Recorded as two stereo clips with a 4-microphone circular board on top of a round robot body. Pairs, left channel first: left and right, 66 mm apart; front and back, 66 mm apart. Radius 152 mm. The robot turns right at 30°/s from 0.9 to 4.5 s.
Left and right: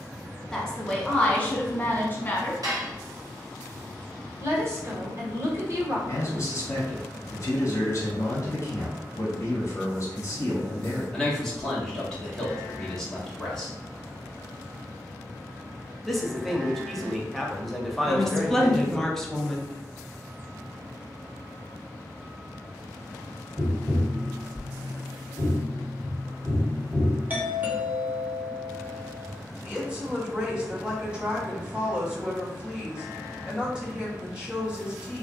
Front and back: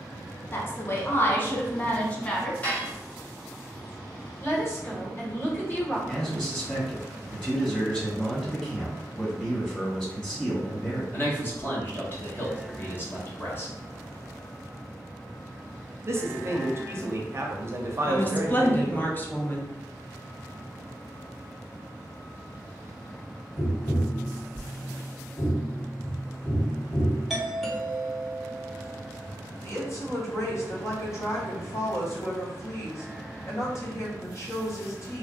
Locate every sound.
0.5 s a woman speaking: 15° left, 1.1 m; by 2.5 s 65° left, 1.1 m
2.6 s dishes clattering: 65° right, 1.1 m; by 2.9 s 55° right, 1.1 m
4.4 s a woman speaking: 50° right, 1.6 m; by 6.0 s 45° right, 1.6 m
6.1 s a man speaking: 75° left, 1.7 m
11.1 s a man speaking: 15° left, 1.5 m
16.1 s a man speaking: 175° left, 0.8 m
18.1 s a woman speaking: 10° left, 0.7 m
23.6 s tapping: 35° right, 1.6 m
27.3 s a doorbell: 90° right, 1.2 m
29.6 s a woman speaking: 20° right, 1.4 m